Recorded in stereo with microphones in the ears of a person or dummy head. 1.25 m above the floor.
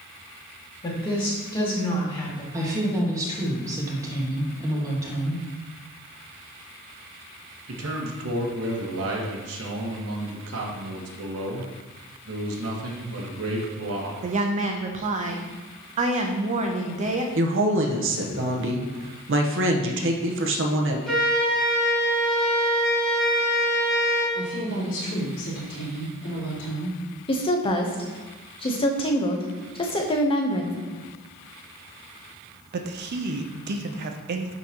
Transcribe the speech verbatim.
But this does not happen. I fear that is true, said D'Artagnan in a low tone. He turned toward where the light had shone among the cottonwoods below. There was nothing but a great block. The young man replied, I am mourning, Dea. Your Holiness, said Gondy, my friend, you take me for someone else. I fear that is true, said D'Artagnan in a low tone. She still buzzed. She still tingled, just at the remembrance. But he didn't have any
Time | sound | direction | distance
0.8 | a woman speaking | 25° left (ahead or behind) | 1.8 m
2.5 | a woman speaking | 20° right (ahead or behind) | 1.7 m
7.7 | a man speaking | 80° right | 1.6 m
14.2 | a woman speaking | 35° right (ahead or behind) | 0.8 m
17.4 | a woman speaking | 65° right (ahead or behind) | 1.0 m
21.1 | a flute | centre (ahead or behind) | 1.6 m
24.3 | a woman speaking | 60° left (ahead or behind) | 3.5 m
27.3 | a woman speaking | 30° left (ahead or behind) | 0.9 m
32.7 | a man speaking | 55° right (ahead or behind) | 0.6 m